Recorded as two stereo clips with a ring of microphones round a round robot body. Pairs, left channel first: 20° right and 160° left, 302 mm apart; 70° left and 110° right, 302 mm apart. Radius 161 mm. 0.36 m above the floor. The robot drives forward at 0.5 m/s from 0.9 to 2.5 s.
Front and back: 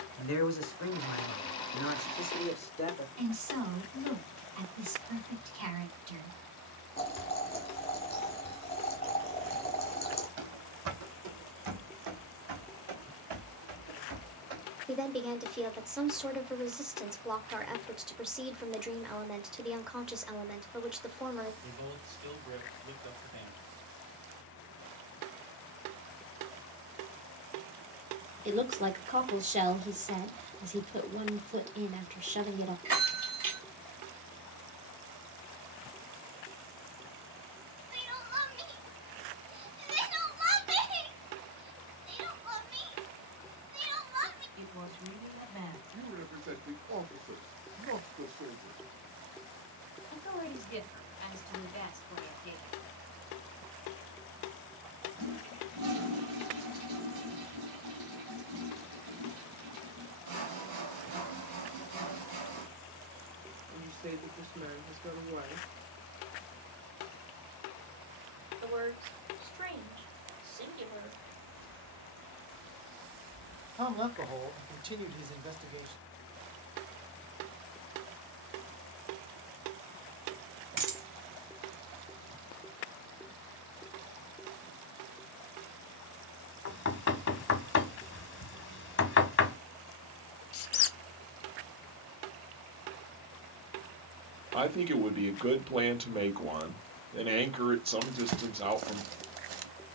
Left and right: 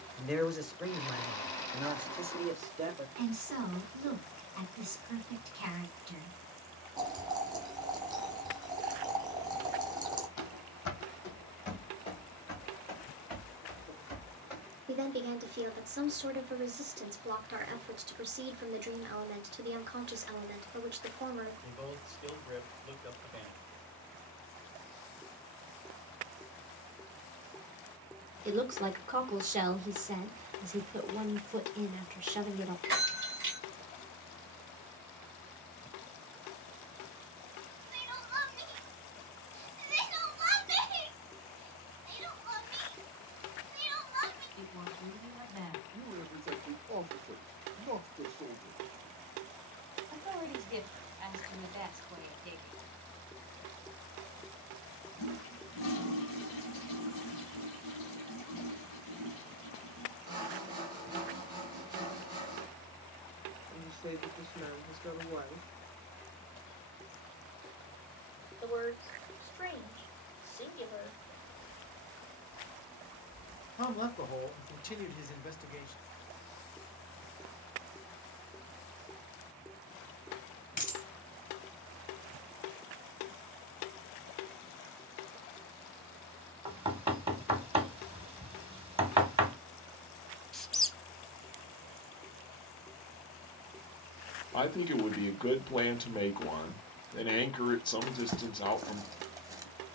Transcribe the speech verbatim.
And there was a spring behind, an elasticity of step. And so, look at this perfect character. We then began to feel that some sort of a resistance blocked our efforts to proceed from the dream element to the unconscious element, by which the former... Revolt's still grip looked up the bank. It looks like a cockle shell, he said, as he put one foot in after shoving it up. They don't love me! They don't love me! They don't love me! They don't love me! It was really that bad. You were protecting officers, not the soldiers. Authorities differ as to who that's way of thinking. Say that this man has gone away. The words strange, singular. Tom left the hole and continued his investigation. I think it would be a good plan to make one, then anchor it some distance out from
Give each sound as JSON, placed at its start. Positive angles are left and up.
{"t": 0.2, "sound": "a man speaking", "azimuth_deg": -25, "distance_m": 1.3}
{"t": 3.2, "sound": "a woman speaking", "azimuth_deg": -165, "distance_m": 2.5}
{"t": 7.0, "sound": "boiling", "azimuth_deg": -55, "distance_m": 1.5}
{"t": 10.4, "sound": "running footsteps", "azimuth_deg": 105, "distance_m": 1.0}
{"t": 14.9, "sound": "a woman speaking", "azimuth_deg": -115, "distance_m": 1.2}
{"t": 21.6, "sound": "a man speaking", "azimuth_deg": 160, "distance_m": 2.5}
{"t": 28.4, "sound": "a woman speaking", "azimuth_deg": -155, "distance_m": 1.3}
{"t": 32.9, "sound": "a bell", "azimuth_deg": -165, "distance_m": 2.0}
{"t": 37.9, "sound": "crying", "azimuth_deg": -135, "distance_m": 1.9}
{"t": 44.6, "sound": "a woman speaking", "azimuth_deg": 160, "distance_m": 2.5}
{"t": 45.9, "sound": "a man speaking", "azimuth_deg": -175, "distance_m": 1.1}
{"t": 50.1, "sound": "a woman speaking", "azimuth_deg": -55, "distance_m": 1.3}
{"t": 55.2, "sound": "a toilet flushing", "azimuth_deg": 115, "distance_m": 1.4}
{"t": 60.3, "sound": "sawing", "azimuth_deg": 170, "distance_m": 1.8}
{"t": 63.7, "sound": "a woman speaking", "azimuth_deg": -175, "distance_m": 1.3}
{"t": 68.6, "sound": "a woman speaking", "azimuth_deg": 150, "distance_m": 2.0}
{"t": 71.2, "sound": "footsteps", "azimuth_deg": 130, "distance_m": 1.5}
{"t": 73.8, "sound": "a man speaking", "azimuth_deg": 100, "distance_m": 1.1}
{"t": 80.8, "sound": "a dropped coin", "azimuth_deg": 135, "distance_m": 2.0}
{"t": 86.7, "sound": "knocking", "azimuth_deg": -50, "distance_m": 1.0}
{"t": 90.5, "sound": "a squeak", "azimuth_deg": -20, "distance_m": 0.5}
{"t": 94.5, "sound": "a man speaking", "azimuth_deg": 115, "distance_m": 1.1}
{"t": 98.0, "sound": "a drawer", "azimuth_deg": 170, "distance_m": 0.5}